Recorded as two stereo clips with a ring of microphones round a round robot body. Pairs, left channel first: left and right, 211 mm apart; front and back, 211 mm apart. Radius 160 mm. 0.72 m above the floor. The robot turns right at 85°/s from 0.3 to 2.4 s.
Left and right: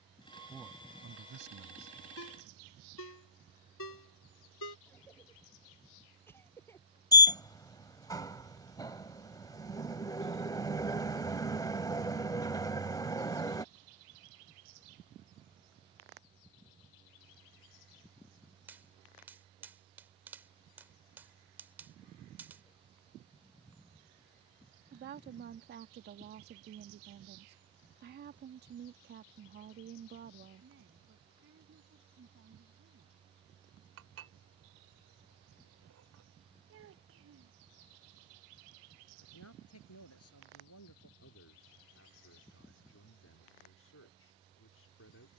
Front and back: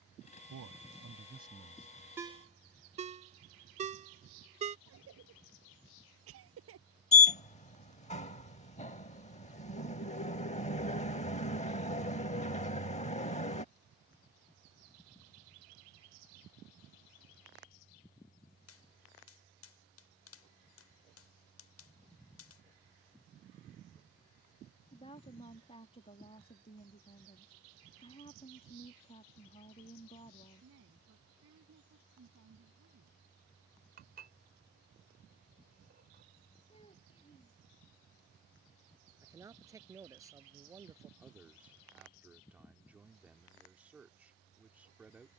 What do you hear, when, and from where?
0.5 s a man speaking: 175° left; by 2.1 s 50° right
2.2 s a ringtone: 100° left; by 4.8 s 120° left
4.9 s a cough: 175° left
7.1 s a sliding door: 30° left
18.7 s a pop: 10° right
24.9 s a woman speaking: 65° right
30.6 s a woman speaking: 140° right
34.0 s dishes clattering: 120° right
36.7 s a child speaking: 75° right
39.2 s a man speaking: 105° left
41.2 s a man speaking: 95° left